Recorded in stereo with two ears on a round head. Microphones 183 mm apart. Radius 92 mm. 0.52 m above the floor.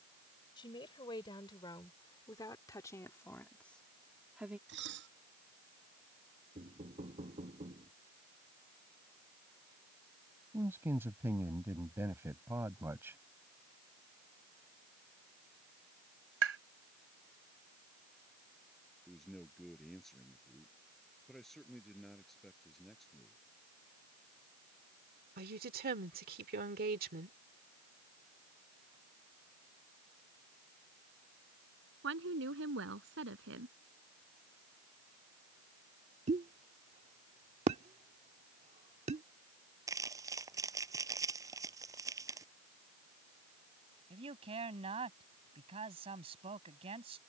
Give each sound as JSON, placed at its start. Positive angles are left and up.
{"t": 0.6, "sound": "a woman speaking", "side_deg": 25}
{"t": 4.7, "sound": "dishes clattering", "side_deg": -60}
{"t": 6.5, "sound": "knocking", "side_deg": -30}
{"t": 10.5, "sound": "a man speaking", "side_deg": -10}
{"t": 16.4, "sound": "tapping", "side_deg": -80}
{"t": 19.1, "sound": "a man speaking", "side_deg": 0}
{"t": 25.4, "sound": "a woman speaking", "side_deg": -45}
{"t": 32.0, "sound": "a woman speaking", "side_deg": -60}
{"t": 36.3, "sound": "a pop", "side_deg": -35}
{"t": 39.9, "sound": "crumpling", "side_deg": -20}
{"t": 44.1, "sound": "a man speaking", "side_deg": -30}